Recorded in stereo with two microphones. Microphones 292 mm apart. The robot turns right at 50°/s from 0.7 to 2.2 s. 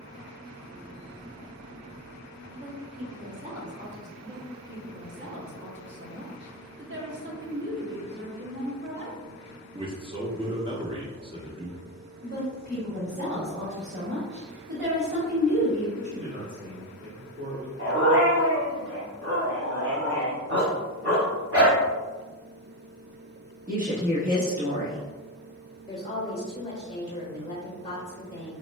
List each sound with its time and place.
2.5 s a woman speaking: 50° right (ahead or behind), 1.6 m
4.2 s a woman speaking: 40° right (ahead or behind), 1.3 m
9.7 s a man speaking: 15° right (ahead or behind), 0.7 m
12.2 s a woman speaking: 70° right (ahead or behind), 1.5 m
15.9 s a man speaking: 40° right (ahead or behind), 1.4 m
17.8 s a dog barking: 50° right (ahead or behind), 1.5 m
23.7 s a woman speaking: 30° right (ahead or behind), 0.8 m
25.9 s a woman speaking: 15° left (ahead or behind), 1.1 m